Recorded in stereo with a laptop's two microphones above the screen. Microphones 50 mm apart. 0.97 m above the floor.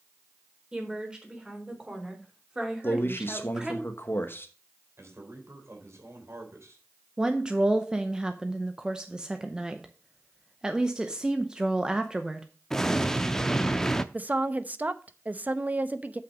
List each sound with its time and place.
0.7 s a woman speaking: 15° right (ahead or behind), 4 m
2.8 s a man speaking: 50° left (ahead or behind), 1.1 m
5.0 s a man speaking: 70° right (ahead or behind), 3.5 m
7.2 s a woman speaking: 15° right (ahead or behind), 0.7 m
12.7 s an explosion: 10° left (ahead or behind), 0.6 m
14.1 s a woman speaking: 35° right (ahead or behind), 0.8 m